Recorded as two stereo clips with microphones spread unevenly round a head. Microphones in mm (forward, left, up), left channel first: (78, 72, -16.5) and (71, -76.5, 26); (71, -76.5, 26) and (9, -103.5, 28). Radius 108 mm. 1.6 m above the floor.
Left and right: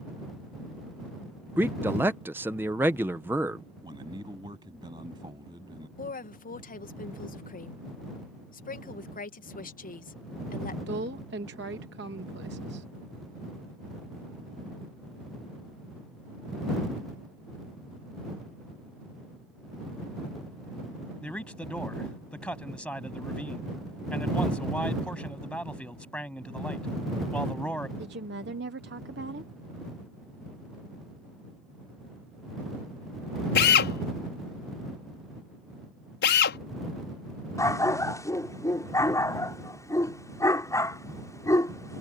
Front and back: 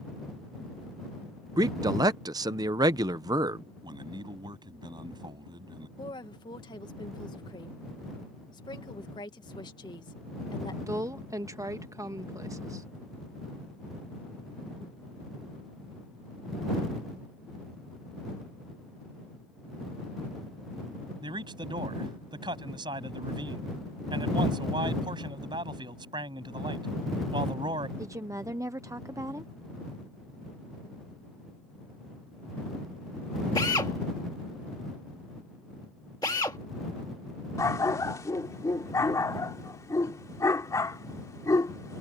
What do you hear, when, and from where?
1.6 s a man speaking: 160° right
3.8 s a man speaking: 160° right
6.0 s a woman speaking: 60° left
10.9 s a woman speaking: 120° right
21.2 s a man speaking: 175° left
28.0 s a woman speaking: 115° right
33.5 s a drill: 90° left
37.6 s a dog barking: 10° left